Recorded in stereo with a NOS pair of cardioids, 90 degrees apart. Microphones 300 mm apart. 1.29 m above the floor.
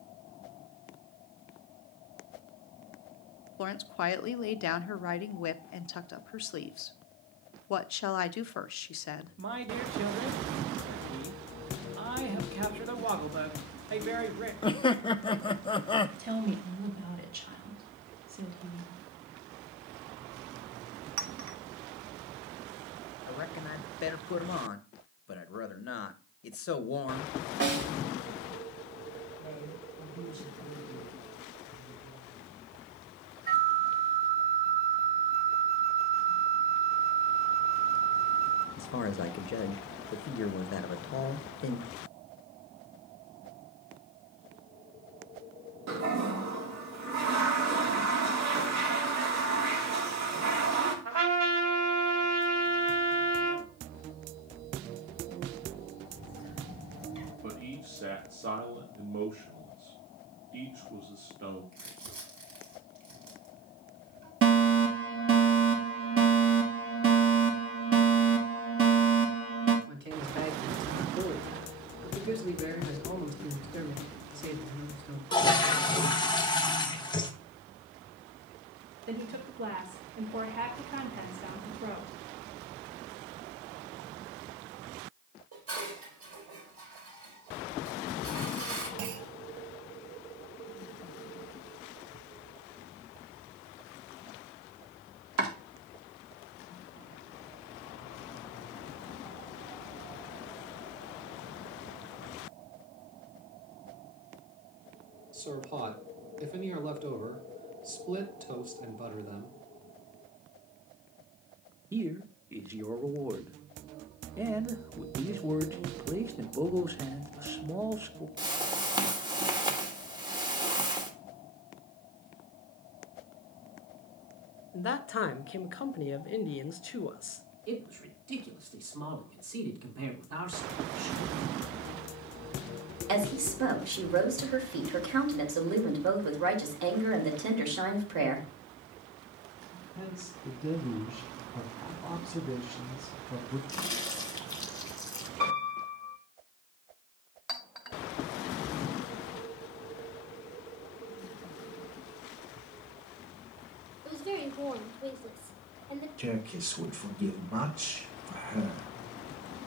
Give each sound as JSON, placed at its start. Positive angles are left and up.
{"t": 3.6, "sound": "a woman speaking", "azimuth_deg": 65, "distance_m": 0.6}
{"t": 9.4, "sound": "a man speaking", "azimuth_deg": -40, "distance_m": 1.5}
{"t": 14.6, "sound": "laughter", "azimuth_deg": 15, "distance_m": 0.6}
{"t": 16.2, "sound": "a woman speaking", "azimuth_deg": -30, "distance_m": 2.0}
{"t": 21.2, "sound": "a clink", "azimuth_deg": -60, "distance_m": 1.0}
{"t": 23.3, "sound": "a man speaking", "azimuth_deg": 45, "distance_m": 0.8}
{"t": 27.6, "sound": "a snare drum", "azimuth_deg": -35, "distance_m": 2.0}
{"t": 29.4, "sound": "a man speaking", "azimuth_deg": -65, "distance_m": 4.5}
{"t": 33.5, "sound": "a flute", "azimuth_deg": -30, "distance_m": 0.6}
{"t": 38.8, "sound": "a man speaking", "azimuth_deg": 45, "distance_m": 0.8}
{"t": 45.9, "sound": "a toilet flushing", "azimuth_deg": -60, "distance_m": 1.8}
{"t": 51.0, "sound": "a trumpet", "azimuth_deg": -55, "distance_m": 4.0}
{"t": 56.1, "sound": "a bird", "azimuth_deg": -20, "distance_m": 3.5}
{"t": 57.4, "sound": "a man speaking", "azimuth_deg": -35, "distance_m": 1.8}
{"t": 61.7, "sound": "crumpling", "azimuth_deg": -70, "distance_m": 5.0}
{"t": 64.4, "sound": "a fire alarm", "azimuth_deg": -45, "distance_m": 3.5}
{"t": 69.8, "sound": "a man speaking", "azimuth_deg": -40, "distance_m": 3.0}
{"t": 75.3, "sound": "a toilet flushing", "azimuth_deg": 15, "distance_m": 0.9}
{"t": 79.1, "sound": "a woman speaking", "azimuth_deg": -35, "distance_m": 1.9}
{"t": 85.5, "sound": "dishes clattering", "azimuth_deg": -50, "distance_m": 4.0}
{"t": 89.0, "sound": "a clunk", "azimuth_deg": -70, "distance_m": 0.7}
{"t": 95.4, "sound": "chopping", "azimuth_deg": -55, "distance_m": 1.7}
{"t": 105.3, "sound": "a man speaking", "azimuth_deg": -25, "distance_m": 2.0}
{"t": 111.9, "sound": "a man speaking", "azimuth_deg": -10, "distance_m": 1.0}
{"t": 118.4, "sound": "a whoosh", "azimuth_deg": -15, "distance_m": 1.4}
{"t": 124.7, "sound": "a man speaking", "azimuth_deg": 40, "distance_m": 0.7}
{"t": 127.7, "sound": "a man speaking", "azimuth_deg": -65, "distance_m": 3.5}
{"t": 133.1, "sound": "a woman speaking", "azimuth_deg": -70, "distance_m": 2.5}
{"t": 139.9, "sound": "a man speaking", "azimuth_deg": -15, "distance_m": 2.5}
{"t": 143.7, "sound": "a crack", "azimuth_deg": 10, "distance_m": 1.3}
{"t": 145.4, "sound": "a piano", "azimuth_deg": -65, "distance_m": 3.5}
{"t": 147.5, "sound": "a clink", "azimuth_deg": 0, "distance_m": 1.4}
{"t": 154.1, "sound": "a woman speaking", "azimuth_deg": -15, "distance_m": 1.8}
{"t": 156.2, "sound": "a man speaking", "azimuth_deg": -25, "distance_m": 3.0}